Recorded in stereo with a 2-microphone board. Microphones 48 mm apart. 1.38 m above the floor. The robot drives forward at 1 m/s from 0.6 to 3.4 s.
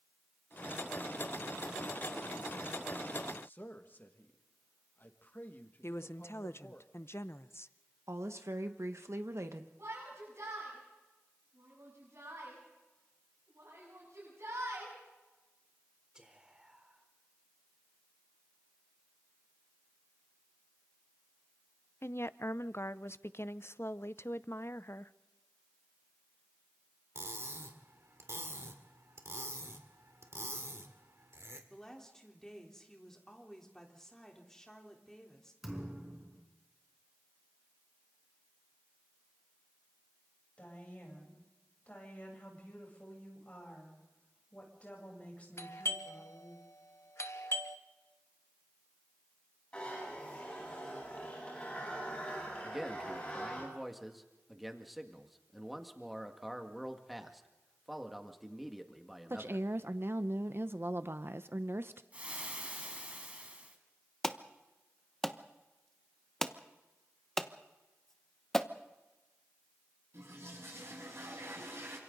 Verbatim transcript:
"Sir," said he, "I pray you to..." He was intelligent and generous. All is very briefly related. Why won't you die? Why won't you die? Why won't you die? Dare. And yet Ermengarde was beginning slowly to admire her. The last two days he was always by the side of Charlotte Davis. Diane, Diane, how beautiful you are. What devil makes me hate you? Again came the crying of voices, again the signals, and once more a car whirled past, followed almost immediately by another. Such airs are now known as lullabies, or nursed...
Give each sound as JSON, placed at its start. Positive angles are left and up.
{"t": 3.4, "sound": "a man speaking", "side_deg": 45, "distance_m": 1.9}
{"t": 5.8, "sound": "a woman speaking", "side_deg": 60, "distance_m": 0.7}
{"t": 8.1, "sound": "a woman speaking", "side_deg": -75, "distance_m": 1.5}
{"t": 9.8, "sound": "a shout", "side_deg": -65, "distance_m": 9.5}
{"t": 16.1, "sound": "whispering", "side_deg": -20, "distance_m": 4.0}
{"t": 22.0, "sound": "a woman speaking", "side_deg": 60, "distance_m": 0.6}
{"t": 27.1, "sound": "cutlery clinking", "side_deg": -70, "distance_m": 2.0}
{"t": 31.7, "sound": "a woman speaking", "side_deg": 10, "distance_m": 3.5}
{"t": 35.6, "sound": "a thud", "side_deg": -10, "distance_m": 4.5}
{"t": 40.6, "sound": "a woman speaking", "side_deg": 25, "distance_m": 8.5}
{"t": 45.6, "sound": "a doorbell", "side_deg": 75, "distance_m": 1.4}
{"t": 49.7, "sound": "a zipper", "side_deg": 20, "distance_m": 9.5}
{"t": 52.6, "sound": "a man speaking", "side_deg": 0, "distance_m": 1.9}
{"t": 59.3, "sound": "a woman speaking", "side_deg": -50, "distance_m": 0.7}
{"t": 62.1, "sound": "frying", "side_deg": -25, "distance_m": 2.5}
{"t": 64.2, "sound": "an alarm", "side_deg": 5, "distance_m": 0.9}
{"t": 70.1, "sound": "a toilet flushing", "side_deg": -70, "distance_m": 6.5}